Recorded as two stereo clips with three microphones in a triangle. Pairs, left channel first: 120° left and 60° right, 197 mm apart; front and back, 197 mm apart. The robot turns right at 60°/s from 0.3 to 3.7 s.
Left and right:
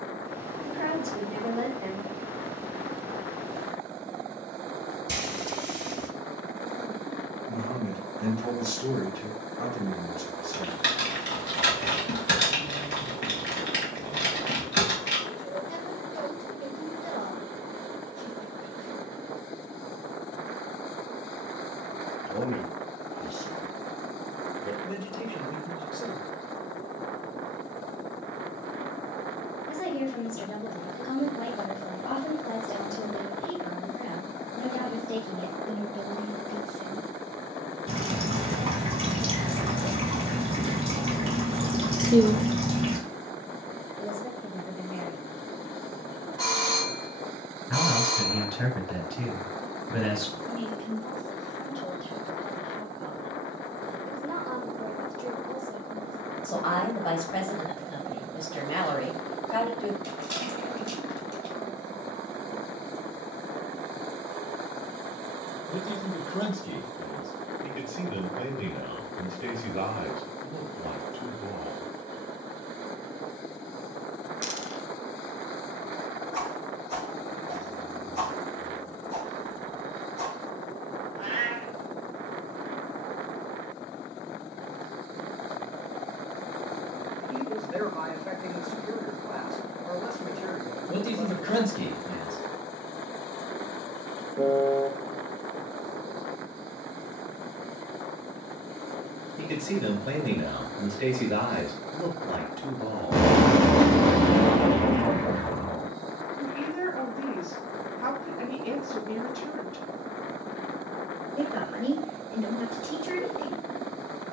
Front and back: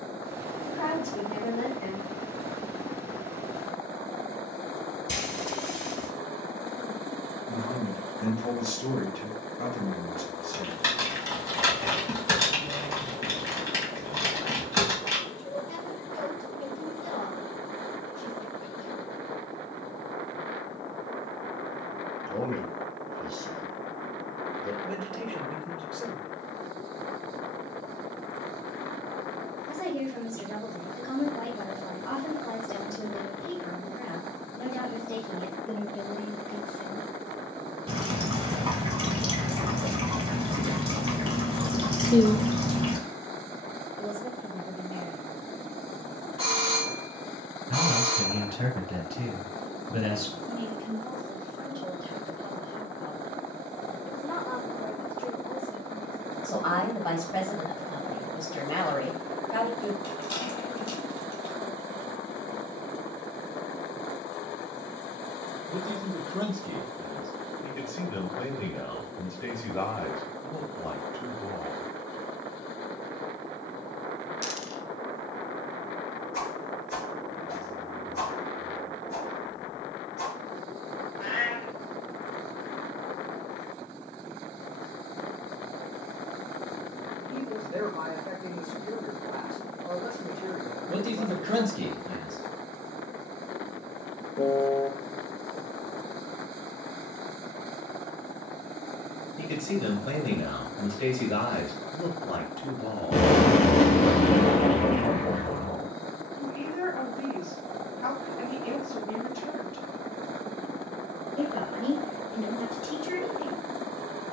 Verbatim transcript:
Crowds would never let them. Muhammad then told the story to other members of his family. Only, he said, that meditation becomes acceptable. As I hear from Mister Doubleday, the common white butterfly often flies down to a bit of paper on the ground, no doubt mistaking it for the nobility of a good thing. Two. Elizabeth had never been married. How else could we interpret that too? But as he made a convulsive frontal attack upon the hobgoblin. It was not long before he withdrew also from his... So I, the vice president of the company, Mister Mallory, crowded through... We're taking the Kerensky, yes. He could see them plainly now, and Stacy's eyes looked like two balls. He was thereby affecting the superior class, our less material... What do you think of Kerensky? I asked. He could see them plainly now, and Stacy's eyes looked like two balls. To either of these, how could any answer be returned? They've got money and don't have to teach her anything.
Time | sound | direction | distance
0.6 | a woman speaking | 70° right | 2 m
5.1 | frying | 30° right | 0.7 m
7.5 | a man speaking | 30° right | 2.5 m
10.5 | typing on a keyboard | 110° left | 1.3 m
15.3 | a woman speaking | 30° right | 2.5 m
22.3 | a man speaking | 55° right | 1.0 m
24.8 | a man speaking | 105° left | 0.9 m
29.7 | a woman speaking | 60° left | 1.8 m
35.7 | a woman speaking | 80° right | 1.0 m
37.9 | dripping | 120° right | 1.0 m
42.0 | a woman speaking | 25° right | 0.9 m
44.0 | a woman speaking | 175° right | 1.0 m
46.4 | a doorbell | 170° left | 1.8 m
47.7 | a man speaking | 160° right | 2 m
50.5 | a woman speaking | 130° left | 1.7 m
54.1 | a woman speaking | 65° right | 1.3 m
56.4 | a woman speaking | 60° left | 2 m
60.0 | a rattle | 60° right | 1.7 m
65.7 | a man speaking | 155° left | 1.1 m
67.6 | a man speaking | 70° right | 1.5 m
74.4 | a dropped coin | 130° left | 0.5 m
76.3 | a whoosh | 10° right | 3 m
81.2 | a cat meowing | 5° right | 1.2 m
87.2 | a man speaking | 145° right | 1.1 m
90.9 | a man speaking | 145° left | 1.3 m
94.4 | a piano | 30° left | 1.4 m
99.4 | a man speaking | 30° right | 2.5 m
103.1 | an explosion | 50° left | 1.3 m
106.4 | a woman speaking | 5° right | 2.5 m
111.4 | a woman speaking | 160° right | 1.9 m